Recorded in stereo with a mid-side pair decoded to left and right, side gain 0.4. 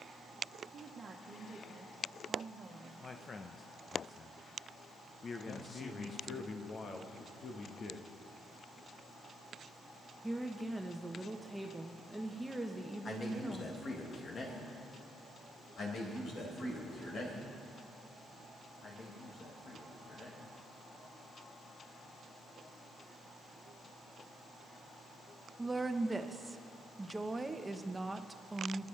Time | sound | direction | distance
0.7 | a woman speaking | 45° right | 1.3 m
3.0 | a man speaking | 40° left | 0.7 m
5.4 | a man speaking | 55° left | 1.4 m
10.2 | a woman speaking | 10° right | 1.0 m
13.1 | a man speaking | 45° left | 2.5 m
15.8 | a man speaking | 70° left | 5 m
18.8 | a man speaking | 55° left | 2.0 m
25.6 | a woman speaking | 20° right | 1.1 m